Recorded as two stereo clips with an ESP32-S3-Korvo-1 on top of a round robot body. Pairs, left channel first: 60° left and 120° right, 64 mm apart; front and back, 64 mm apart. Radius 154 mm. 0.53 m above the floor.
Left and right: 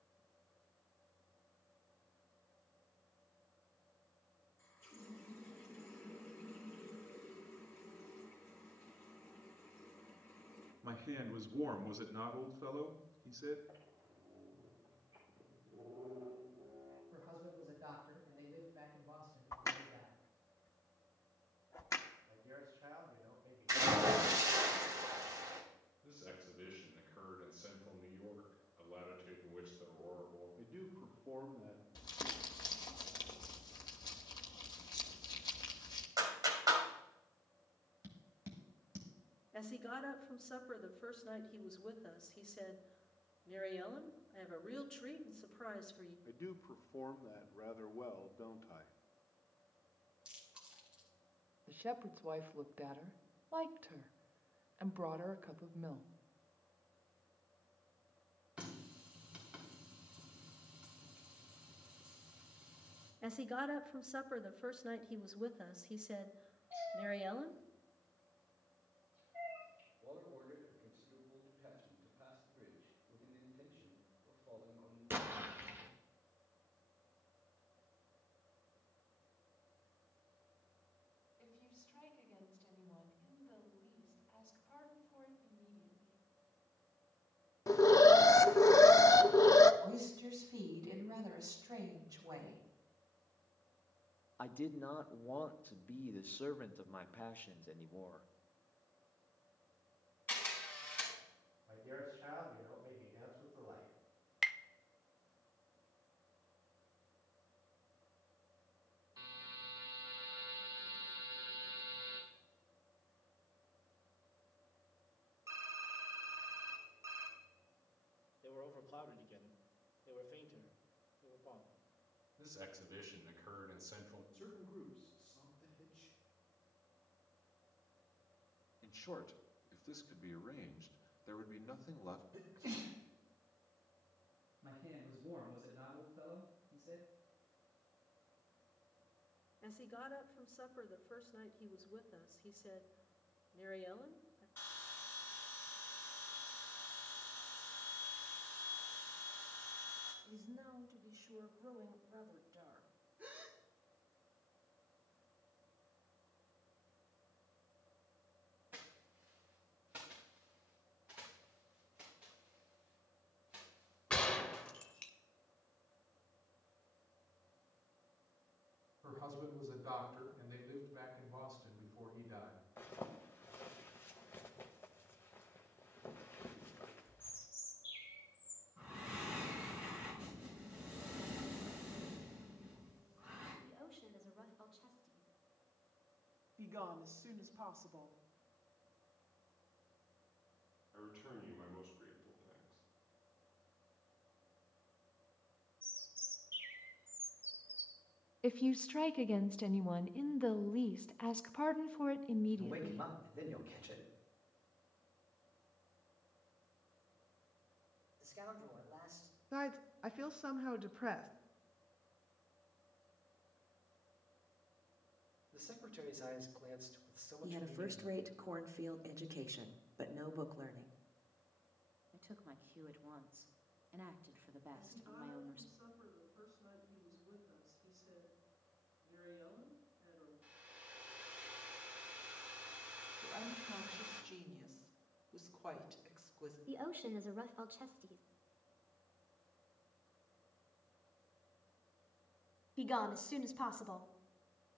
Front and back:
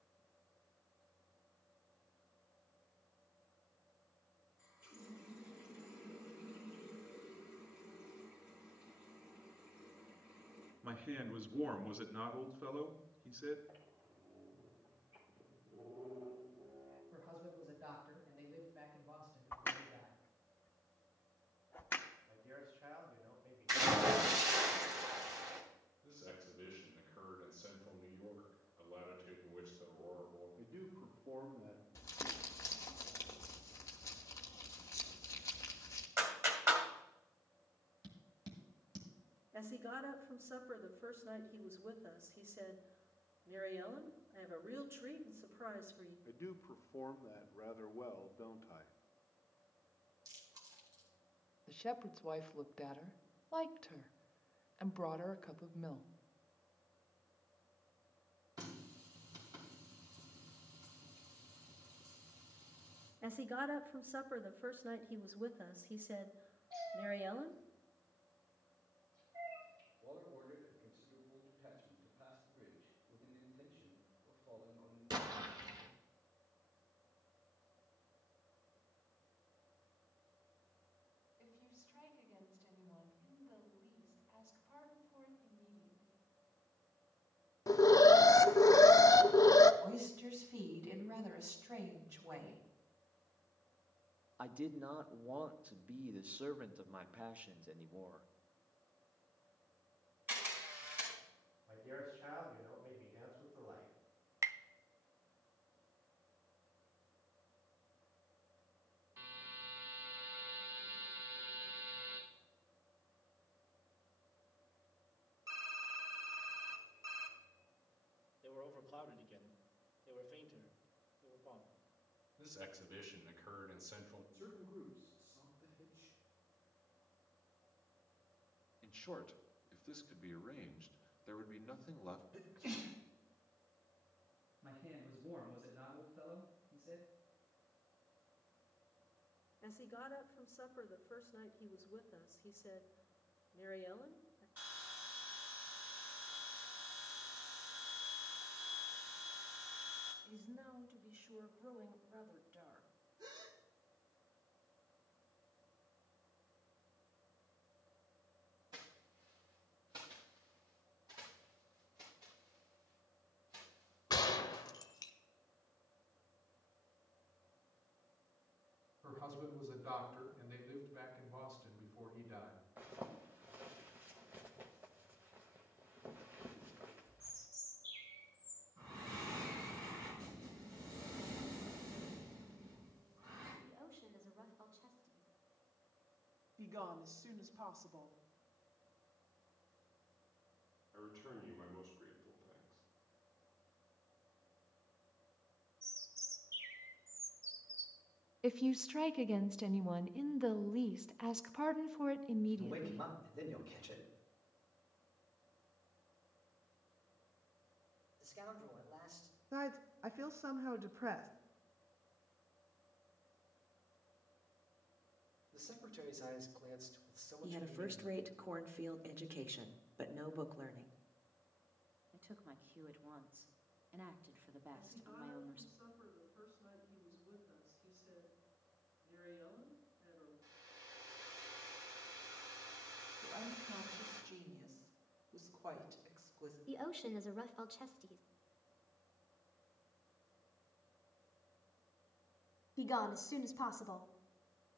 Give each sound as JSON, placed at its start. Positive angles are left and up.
{"t": 4.6, "sound": "a running tap", "azimuth_deg": 110, "distance_m": 3.5}
{"t": 10.8, "sound": "a man speaking", "azimuth_deg": -120, "distance_m": 2.5}
{"t": 13.7, "sound": "a squeak", "azimuth_deg": -155, "distance_m": 3.0}
{"t": 17.1, "sound": "a man speaking", "azimuth_deg": -145, "distance_m": 3.5}
{"t": 19.5, "sound": "a crack", "azimuth_deg": 50, "distance_m": 1.2}
{"t": 22.3, "sound": "a man speaking", "azimuth_deg": -145, "distance_m": 4.0}
{"t": 23.7, "sound": "a splash", "azimuth_deg": -155, "distance_m": 2.5}
{"t": 26.0, "sound": "a man speaking", "azimuth_deg": 165, "distance_m": 3.5}
{"t": 30.6, "sound": "a man speaking", "azimuth_deg": 170, "distance_m": 1.9}
{"t": 31.9, "sound": "crumpling", "azimuth_deg": 50, "distance_m": 1.0}
{"t": 36.2, "sound": "a clap", "azimuth_deg": -130, "distance_m": 2.0}
{"t": 38.0, "sound": "tapping", "azimuth_deg": -175, "distance_m": 1.9}
{"t": 39.5, "sound": "a woman speaking", "azimuth_deg": 135, "distance_m": 1.8}
{"t": 46.2, "sound": "a man speaking", "azimuth_deg": 35, "distance_m": 1.0}
{"t": 50.2, "sound": "chewing", "azimuth_deg": 165, "distance_m": 2.5}
{"t": 51.7, "sound": "a woman speaking", "azimuth_deg": -75, "distance_m": 0.9}
{"t": 58.6, "sound": "a running tap", "azimuth_deg": 165, "distance_m": 3.0}
{"t": 63.2, "sound": "a woman speaking", "azimuth_deg": 170, "distance_m": 1.2}
{"t": 66.7, "sound": "a cat meowing", "azimuth_deg": 175, "distance_m": 6.0}
{"t": 70.0, "sound": "a man speaking", "azimuth_deg": -170, "distance_m": 3.0}
{"t": 75.1, "sound": "an explosion", "azimuth_deg": 180, "distance_m": 1.4}
{"t": 81.4, "sound": "a woman speaking", "azimuth_deg": 125, "distance_m": 4.0}
{"t": 87.7, "sound": "an alarm", "azimuth_deg": 25, "distance_m": 0.6}
{"t": 89.8, "sound": "a woman speaking", "azimuth_deg": -145, "distance_m": 4.0}
{"t": 94.4, "sound": "a man speaking", "azimuth_deg": 115, "distance_m": 0.9}
{"t": 100.3, "sound": "a camera shutter", "azimuth_deg": 125, "distance_m": 5.0}
{"t": 101.7, "sound": "a man speaking", "azimuth_deg": -155, "distance_m": 4.0}
{"t": 104.4, "sound": "tapping", "azimuth_deg": 155, "distance_m": 0.6}
{"t": 109.2, "sound": "a buzzer", "azimuth_deg": -135, "distance_m": 4.5}
{"t": 115.5, "sound": "typing on a keyboard", "azimuth_deg": -160, "distance_m": 2.0}
{"t": 118.4, "sound": "a man speaking", "azimuth_deg": 95, "distance_m": 2.0}
{"t": 122.4, "sound": "a man speaking", "azimuth_deg": -150, "distance_m": 3.0}
{"t": 124.3, "sound": "a man speaking", "azimuth_deg": 135, "distance_m": 4.0}
{"t": 128.8, "sound": "a man speaking", "azimuth_deg": 75, "distance_m": 1.3}
{"t": 132.3, "sound": "a sneeze", "azimuth_deg": -140, "distance_m": 2.0}
{"t": 134.6, "sound": "a man speaking", "azimuth_deg": -130, "distance_m": 3.5}
{"t": 139.6, "sound": "a woman speaking", "azimuth_deg": 20, "distance_m": 1.1}
{"t": 144.6, "sound": "a bell", "azimuth_deg": 120, "distance_m": 3.0}
{"t": 150.2, "sound": "a woman speaking", "azimuth_deg": -130, "distance_m": 2.0}
{"t": 153.2, "sound": "a gasp", "azimuth_deg": 170, "distance_m": 1.1}
{"t": 158.7, "sound": "footsteps", "azimuth_deg": 175, "distance_m": 2.5}
{"t": 164.1, "sound": "a gunshot", "azimuth_deg": -15, "distance_m": 0.6}
{"t": 169.0, "sound": "a man speaking", "azimuth_deg": -150, "distance_m": 5.5}
{"t": 172.8, "sound": "a zipper", "azimuth_deg": 115, "distance_m": 0.7}
{"t": 177.2, "sound": "a bird", "azimuth_deg": 165, "distance_m": 7.0}
{"t": 178.8, "sound": "breathing", "azimuth_deg": 165, "distance_m": 5.5}
{"t": 183.6, "sound": "a woman speaking", "azimuth_deg": 150, "distance_m": 4.0}
{"t": 186.6, "sound": "a woman speaking", "azimuth_deg": -160, "distance_m": 1.5}
{"t": 190.9, "sound": "a man speaking", "azimuth_deg": 160, "distance_m": 6.0}
{"t": 195.8, "sound": "a bird", "azimuth_deg": -160, "distance_m": 1.2}
{"t": 198.4, "sound": "a woman speaking", "azimuth_deg": 110, "distance_m": 0.7}
{"t": 202.6, "sound": "a man speaking", "azimuth_deg": 180, "distance_m": 5.0}
{"t": 208.2, "sound": "a man speaking", "azimuth_deg": -165, "distance_m": 4.0}
{"t": 209.5, "sound": "a woman speaking", "azimuth_deg": 170, "distance_m": 0.8}
{"t": 215.5, "sound": "a man speaking", "azimuth_deg": 175, "distance_m": 3.0}
{"t": 217.4, "sound": "a woman speaking", "azimuth_deg": -140, "distance_m": 1.5}
{"t": 222.1, "sound": "a woman speaking", "azimuth_deg": -145, "distance_m": 1.2}
{"t": 224.7, "sound": "a woman speaking", "azimuth_deg": -145, "distance_m": 6.5}
{"t": 230.4, "sound": "a hair dryer", "azimuth_deg": 170, "distance_m": 2.0}
{"t": 233.2, "sound": "a woman speaking", "azimuth_deg": 155, "distance_m": 1.8}
{"t": 236.7, "sound": "a woman speaking", "azimuth_deg": -100, "distance_m": 1.0}
{"t": 242.8, "sound": "a woman speaking", "azimuth_deg": -5, "distance_m": 1.1}